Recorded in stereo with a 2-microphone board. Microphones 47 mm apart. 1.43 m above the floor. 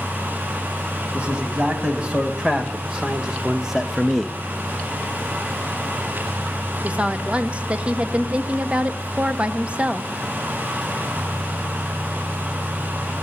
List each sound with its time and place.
1.1 s a man speaking: 30° right (ahead or behind), 2.5 m; by 4.4 s 10° left (ahead or behind), 0.5 m
6.8 s a woman speaking: 25° right (ahead or behind), 0.8 m